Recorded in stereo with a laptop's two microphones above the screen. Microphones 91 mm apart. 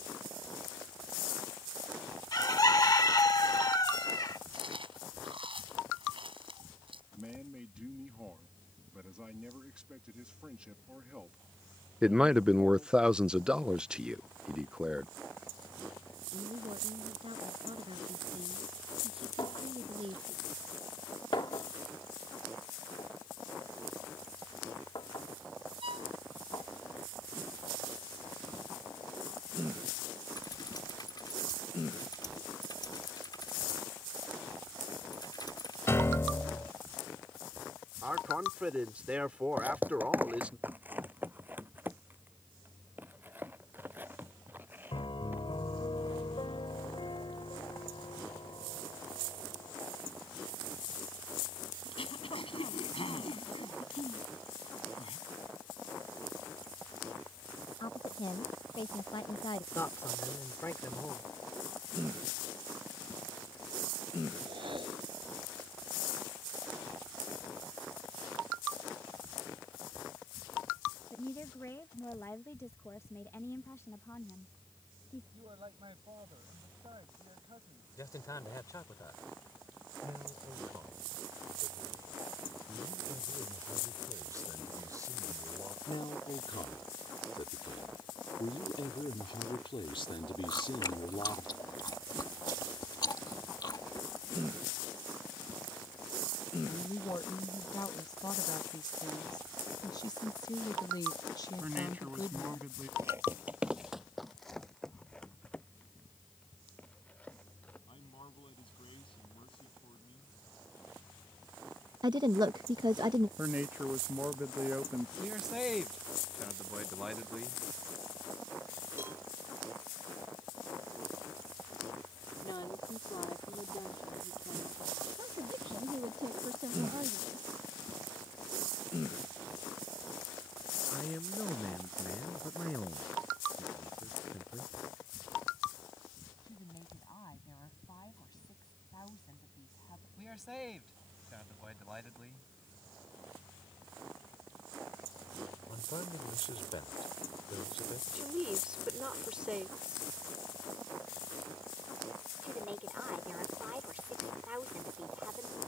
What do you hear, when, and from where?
2.3 s a bird: 45° left (ahead or behind)
4.5 s chewing: 70° right (ahead or behind)
7.1 s a man speaking: 10° right (ahead or behind)
12.0 s a man speaking: 10° right (ahead or behind)
16.3 s a woman speaking: 85° right
19.4 s a clink: 60° left (ahead or behind)
25.8 s a violin: 75° right (ahead or behind)
30.3 s typing on a keyboard: 50° left (ahead or behind)
35.9 s a piano: 30° left (ahead or behind)
38.0 s a man speaking: 15° right (ahead or behind)
39.6 s footsteps: 20° right (ahead or behind)
44.9 s a piano: 85° left
51.9 s throat clearing: 80° left
57.8 s a woman speaking: 60° left (ahead or behind)
59.7 s a man speaking: 30° left (ahead or behind)
64.3 s a whoosh: 65° right (ahead or behind)
71.1 s a woman speaking: 30° left (ahead or behind)
75.3 s a man speaking: 70° right (ahead or behind)
78.0 s a man speaking: 40° left (ahead or behind)
80.0 s a man speaking: 40° right (ahead or behind)
85.9 s a man speaking: 70° left (ahead or behind)
90.5 s chewing: 50° left (ahead or behind)
96.7 s a woman speaking: 45° left (ahead or behind)
101.6 s a man speaking: 15° right (ahead or behind)
103.0 s footsteps: 30° right (ahead or behind); by 107.8 s 15° left (ahead or behind)
107.9 s a man speaking: 75° left (ahead or behind)
112.0 s a woman speaking: 50° right (ahead or behind)
113.4 s a man speaking: 20° right (ahead or behind)
115.2 s a man speaking: 5° right (ahead or behind)
119.0 s a cowbell: 25° right (ahead or behind)
122.4 s a woman speaking: 55° left (ahead or behind)
125.2 s a woman speaking: 60° right (ahead or behind)
130.9 s a man speaking: 10° left (ahead or behind)
136.4 s a woman speaking: 50° left (ahead or behind)
140.2 s a man speaking: 5° right (ahead or behind)
145.7 s a man speaking: 75° left (ahead or behind)
148.1 s a woman speaking: 10° right (ahead or behind)
152.4 s a woman speaking: 15° right (ahead or behind)